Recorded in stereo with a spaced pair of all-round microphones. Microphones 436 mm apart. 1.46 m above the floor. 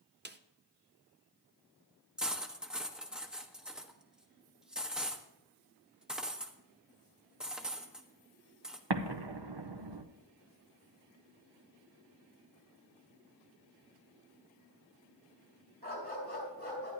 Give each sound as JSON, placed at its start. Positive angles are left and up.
{"t": 0.2, "sound": "a snare drum", "side_deg": -25, "distance_m": 0.5}
{"t": 2.2, "sound": "cutlery clinking", "side_deg": 0, "distance_m": 0.9}
{"t": 8.9, "sound": "an explosion", "side_deg": -65, "distance_m": 0.8}
{"t": 15.8, "sound": "a dog barking", "side_deg": 20, "distance_m": 4.5}